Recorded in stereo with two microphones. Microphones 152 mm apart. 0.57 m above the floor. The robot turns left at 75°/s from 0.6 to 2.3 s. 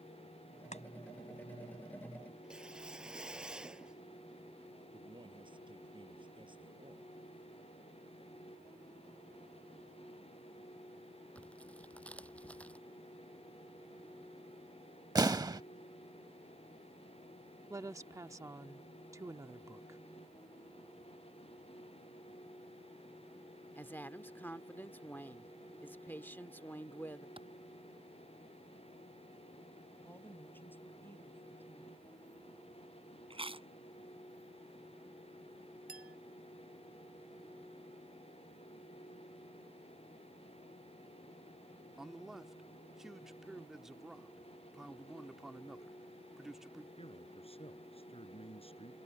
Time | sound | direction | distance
0.7 | chopping | 50° left (ahead or behind) | ?
2.4 | a whoosh | 5° right (ahead or behind) | ?
4.9 | a man speaking | 35° right (ahead or behind) | ?
11.3 | tearing paper | 10° left (ahead or behind) | ?
15.2 | an explosion | 25° right (ahead or behind) | ?
17.7 | a woman speaking | 20° right (ahead or behind) | ?
23.8 | a woman speaking | 15° left (ahead or behind) | ?
27.4 | a clap | 35° right (ahead or behind) | ?
30.0 | a woman speaking | 15° left (ahead or behind) | ?
33.3 | chewing | 40° right (ahead or behind) | ?
35.9 | a clink | 65° right (ahead or behind) | ?
42.0 | a man speaking | 5° right (ahead or behind) | ?
47.0 | a man speaking | 40° left (ahead or behind) | ?